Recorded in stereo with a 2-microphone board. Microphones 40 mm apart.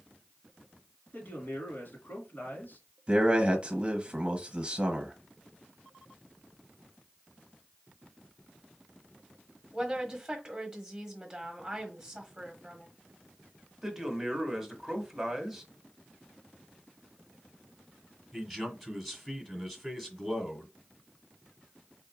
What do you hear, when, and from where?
1.1 s a man speaking: 60° left (ahead or behind), 2.5 m
3.1 s a man speaking: 30° right (ahead or behind), 1.0 m
9.7 s a woman speaking: 15° right (ahead or behind), 1.3 m
13.8 s a man speaking: 5° right (ahead or behind), 1.3 m
18.3 s a man speaking: 5° left (ahead or behind), 1.6 m